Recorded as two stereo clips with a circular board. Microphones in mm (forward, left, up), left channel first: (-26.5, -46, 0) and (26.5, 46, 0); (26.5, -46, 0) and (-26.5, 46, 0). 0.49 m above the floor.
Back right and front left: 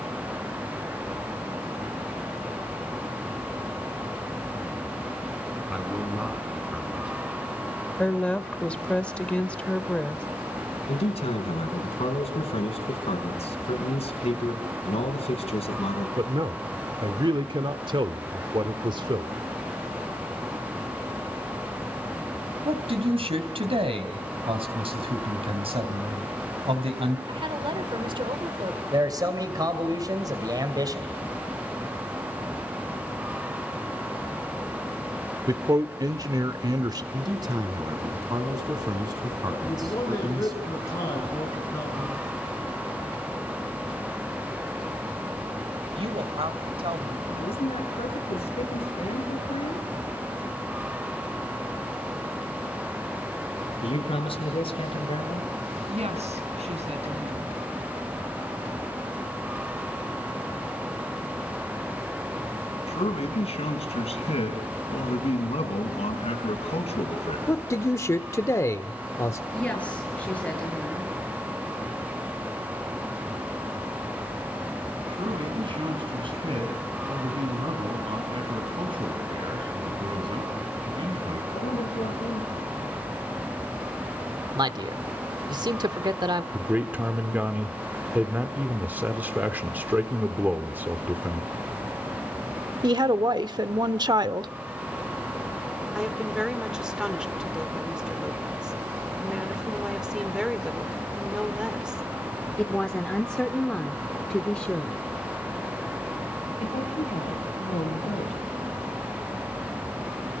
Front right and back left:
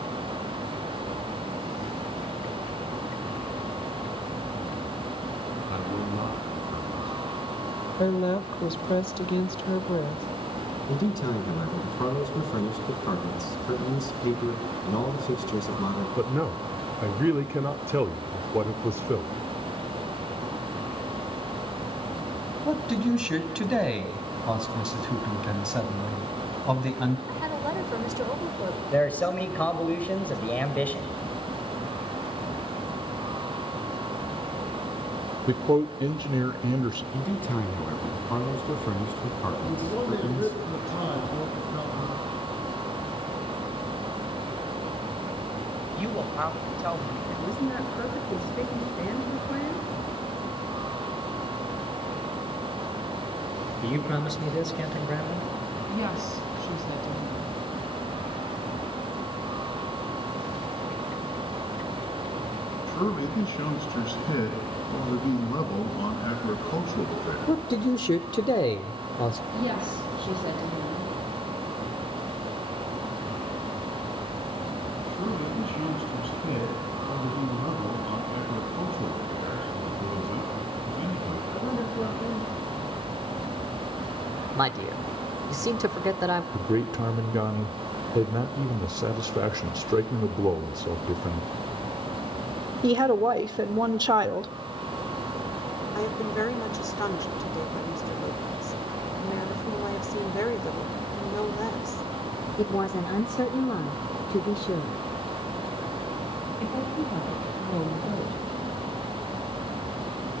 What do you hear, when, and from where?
5.7 s a man speaking: 140° left, 5 m
8.0 s a woman speaking: 40° right, 1.5 m
10.9 s a man speaking: 115° right, 5.5 m
16.2 s a man speaking: 60° left, 1.1 m
22.6 s a man speaking: 40° left, 3.5 m
27.3 s a woman speaking: 75° left, 1.7 m
28.9 s a man speaking: 15° left, 3 m
35.5 s a man speaking: 95° left, 1.2 m
37.1 s a man speaking: 10° left, 4.5 m
39.6 s a man speaking: straight behind, 8.5 m
46.0 s a woman speaking: 40° left, 1.8 m
47.3 s a woman speaking: 140° right, 6.5 m
53.8 s a man speaking: 150° right, 7.5 m
55.9 s a woman speaking: 65° left, 5 m
62.9 s a man speaking: 110° right, 5.5 m
67.5 s a man speaking: 70° right, 1.1 m
69.5 s a woman speaking: 160° left, 8 m
75.1 s a man speaking: 95° left, 5 m
81.5 s a woman speaking: 135° right, 6.5 m
84.5 s a man speaking: 80° left, 1.1 m
86.5 s a man speaking: 125° left, 1.4 m
92.8 s a woman speaking: 90° left, 1.0 m
96.0 s a woman speaking: 20° right, 1.7 m
102.6 s a woman speaking: 45° right, 1.2 m
106.6 s a woman speaking: 135° right, 9 m